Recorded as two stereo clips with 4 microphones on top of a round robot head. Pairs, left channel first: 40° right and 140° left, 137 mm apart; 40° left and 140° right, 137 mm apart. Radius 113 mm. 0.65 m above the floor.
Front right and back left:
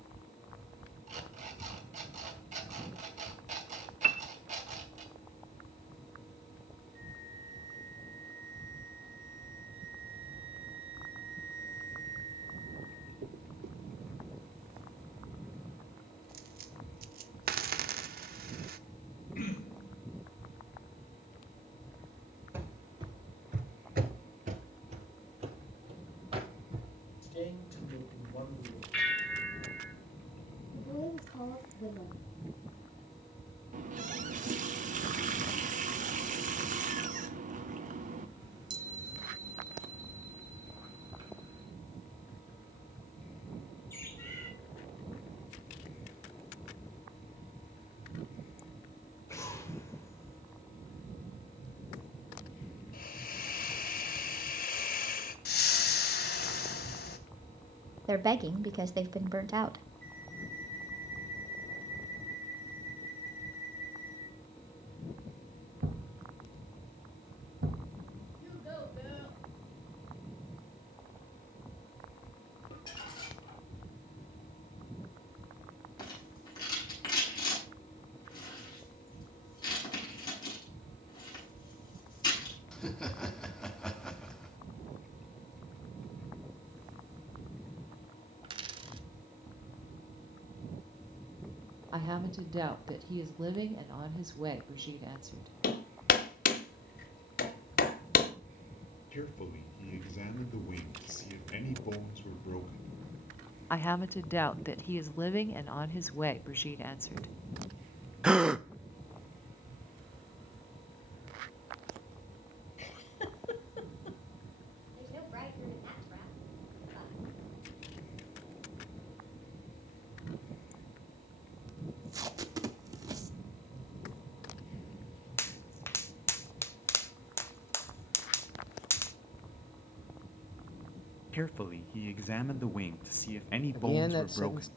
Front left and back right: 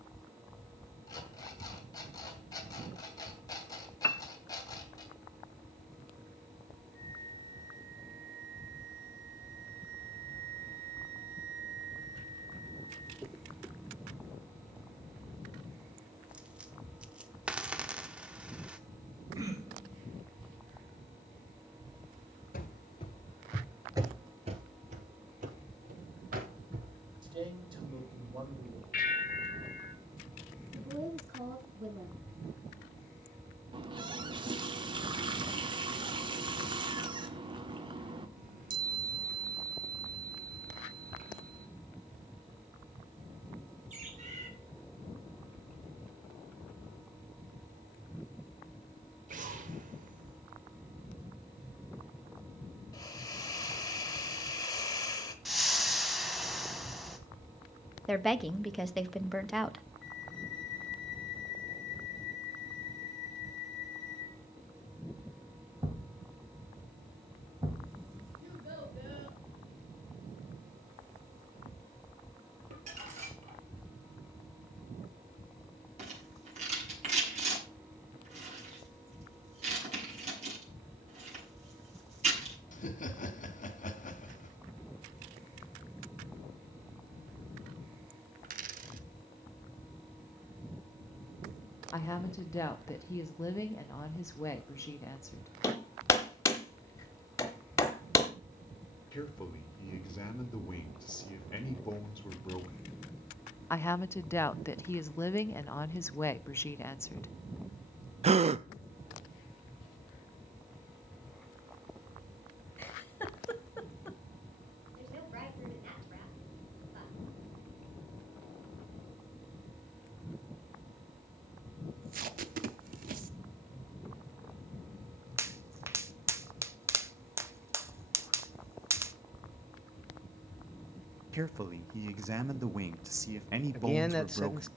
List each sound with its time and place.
1.1 s an alarm clock: 105° left, 3 m
4.0 s a piano: 110° left, 0.7 m
7.0 s a flute: 120° left, 4.5 m
13.2 s a dropped coin: 140° left, 0.7 m
19.4 s throat clearing: 75° right, 1.7 m
22.5 s running footsteps: 65° left, 0.8 m; by 26.9 s 165° right, 2 m
27.2 s a man speaking: 85° right, 3 m
28.9 s a bell: 45° left, 1.3 m
30.7 s a woman speaking: 105° right, 7.5 m
33.7 s a running tap: 165° left, 1.0 m
38.4 s a chime: 160° right, 2.5 m
43.9 s a bird: 115° right, 3 m
49.3 s an explosion: 110° right, 1.3 m
52.9 s a hiss: 25° right, 1.3 m
55.5 s a whoosh: 50° right, 0.7 m
58.1 s a woman speaking: 130° left, 1.0 m
60.0 s a flute: 130° left, 5 m
65.8 s a thud: 150° left, 2.5 m
68.4 s a child speaking: 125° right, 3.5 m
72.7 s crumpling: 100° right, 3 m
76.0 s a rattle: 100° right, 7 m
82.7 s laughter: 45° left, 1.8 m
88.4 s a dropped coin: 165° right, 0.7 m
91.9 s a woman speaking: 95° left, 1.0 m
95.6 s hammering: 30° right, 1.2 m
99.1 s a man speaking: 35° right, 1.5 m
103.7 s a woman speaking: 5° left, 0.5 m
108.2 s a gasp: 140° right, 0.6 m
112.8 s a giggle: 30° right, 1.2 m
115.0 s a woman speaking: 160° right, 4 m
121.9 s tape being pulled: 155° right, 0.7 m
125.4 s a pop: 90° right, 0.8 m
131.3 s a man speaking: 100° right, 0.7 m
133.7 s a man speaking: 40° right, 0.7 m